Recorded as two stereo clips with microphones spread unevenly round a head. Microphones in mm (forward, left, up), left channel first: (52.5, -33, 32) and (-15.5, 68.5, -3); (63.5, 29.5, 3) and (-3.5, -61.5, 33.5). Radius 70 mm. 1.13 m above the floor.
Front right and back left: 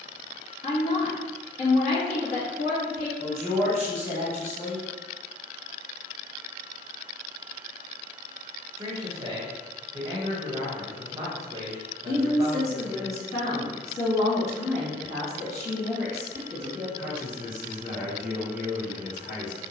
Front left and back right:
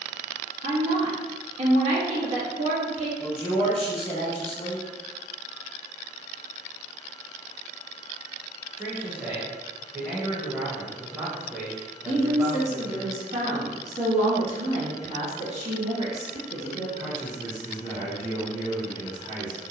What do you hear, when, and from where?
0.6 s a woman speaking: 100° right, 1.1 m
3.2 s a man speaking: 60° left, 1.1 m
8.8 s a man speaking: 150° left, 0.8 m
12.1 s a woman speaking: 95° right, 1.7 m
17.0 s a man speaking: 90° right, 1.5 m